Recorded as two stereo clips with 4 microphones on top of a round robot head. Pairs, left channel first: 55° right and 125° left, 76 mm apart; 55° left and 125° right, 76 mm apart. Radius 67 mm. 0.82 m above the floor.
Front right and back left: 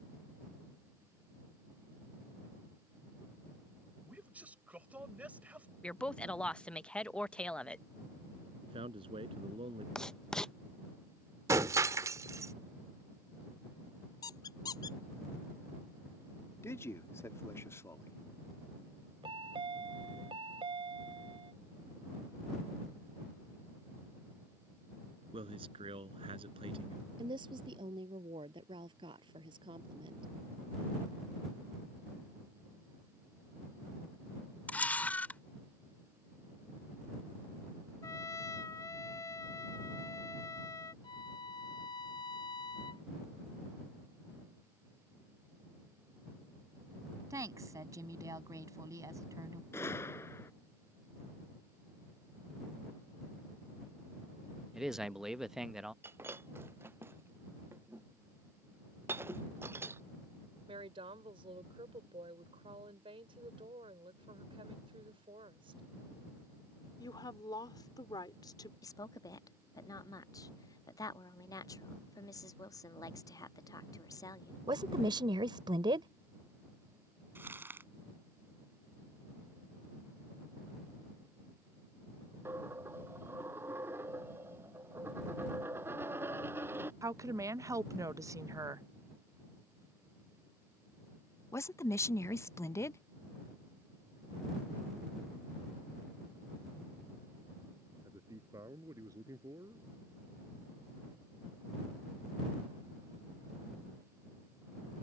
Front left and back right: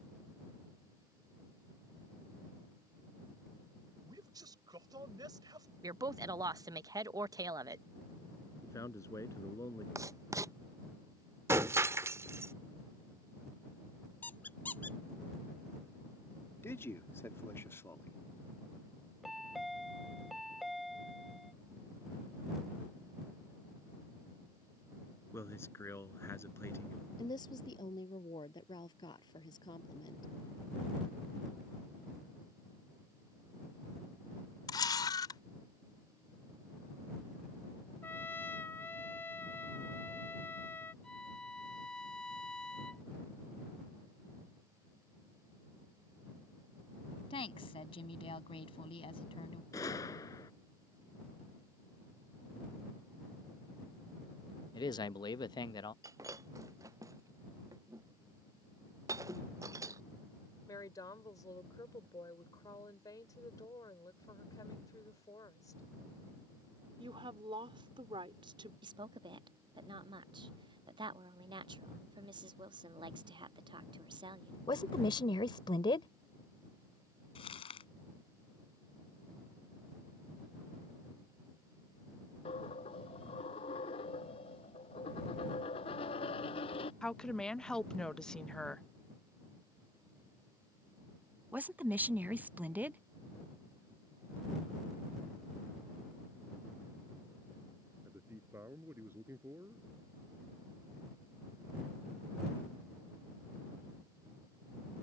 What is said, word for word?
We've just got our nest house. We are both at a loss to make head or tail of it. He found his way to the lonely... Did you? Said Felicia slowly. Will his grill has a plating? And this was the only reward that Ralph got for his compliment. Thanks, said Jimmie Dale gratefully as he turned away. It is, I believe, a thing that all... Mary Donville's little crippled boy would crawl in vain to the door and look for her coming through the forest. You have lost the right to... He spoke a bit, but not much. But that were only natural, for Missus Wilson likes to have the talk to her cellular. Wasn't the missionary splendid? How could a man help noticing her? Wasn't the missionary splendid? Had the thief found what he was looking for?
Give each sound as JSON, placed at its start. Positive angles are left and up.
{"t": 4.0, "sound": "a man speaking", "azimuth_deg": -165}
{"t": 5.8, "sound": "a woman speaking", "azimuth_deg": -130}
{"t": 8.6, "sound": "a man speaking", "azimuth_deg": 110}
{"t": 9.9, "sound": "writing", "azimuth_deg": -135}
{"t": 11.5, "sound": "breaking glass", "azimuth_deg": 180}
{"t": 14.2, "sound": "a squeak", "azimuth_deg": -15}
{"t": 16.6, "sound": "a man speaking", "azimuth_deg": 0}
{"t": 19.2, "sound": "a chime", "azimuth_deg": 150}
{"t": 25.3, "sound": "a man speaking", "azimuth_deg": 120}
{"t": 27.2, "sound": "a woman speaking", "azimuth_deg": 95}
{"t": 34.7, "sound": "a camera shutter", "azimuth_deg": 15}
{"t": 38.0, "sound": "a trumpet", "azimuth_deg": -10}
{"t": 41.0, "sound": "a violin", "azimuth_deg": -25}
{"t": 47.3, "sound": "a woman speaking", "azimuth_deg": 70}
{"t": 49.7, "sound": "a gunshot", "azimuth_deg": 5}
{"t": 54.7, "sound": "a man speaking", "azimuth_deg": 40}
{"t": 56.0, "sound": "breaking glass", "azimuth_deg": -175}
{"t": 60.7, "sound": "a woman speaking", "azimuth_deg": 105}
{"t": 67.0, "sound": "a woman speaking", "azimuth_deg": -95}
{"t": 68.8, "sound": "a woman speaking", "azimuth_deg": -100}
{"t": 74.7, "sound": "a woman speaking", "azimuth_deg": 90}
{"t": 77.3, "sound": "crumpling", "azimuth_deg": 55}
{"t": 82.5, "sound": "a dropped coin", "azimuth_deg": 60}
{"t": 87.0, "sound": "a woman speaking", "azimuth_deg": 135}
{"t": 91.5, "sound": "a woman speaking", "azimuth_deg": -70}
{"t": 98.0, "sound": "a man speaking", "azimuth_deg": 175}